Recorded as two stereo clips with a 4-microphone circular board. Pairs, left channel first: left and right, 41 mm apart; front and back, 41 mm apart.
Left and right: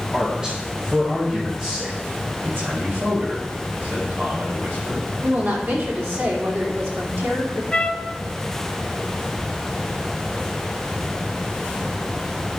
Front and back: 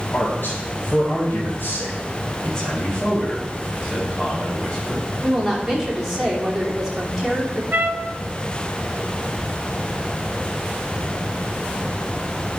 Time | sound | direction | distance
0.1 | a man speaking | 25° right | 1.5 m
2.4 | a man speaking | 75° right | 4.5 m
5.2 | a woman speaking | 95° right | 2.5 m
7.7 | a trumpet | 150° left | 0.7 m